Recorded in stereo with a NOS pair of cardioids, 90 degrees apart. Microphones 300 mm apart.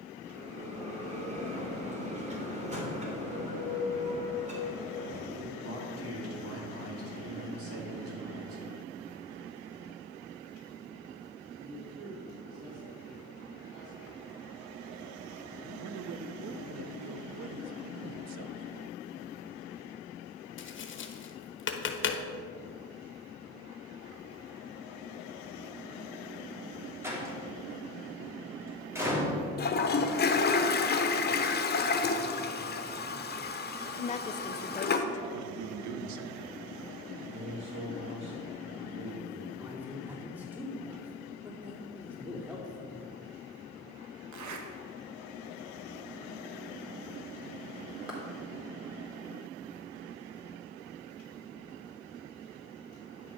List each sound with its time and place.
0.2 s a bell: 25° right, 3 m
5.4 s a man speaking: 50° right, 2.5 m
11.6 s a man speaking: 55° right, 3 m
15.6 s a man speaking: 65° right, 0.8 m
20.6 s tapping: 40° left, 1.0 m
27.0 s a door slam: 10° right, 2.5 m
29.6 s a toilet flushing: 35° left, 1.0 m
34.0 s a woman speaking: 25° left, 0.6 m
35.3 s a man speaking: 70° right, 0.9 m
37.1 s a man speaking: 40° right, 1.8 m
39.6 s a man speaking: 5° right, 4 m
44.3 s a zipper: 70° right, 1.4 m
48.1 s a clap: 5° right, 3 m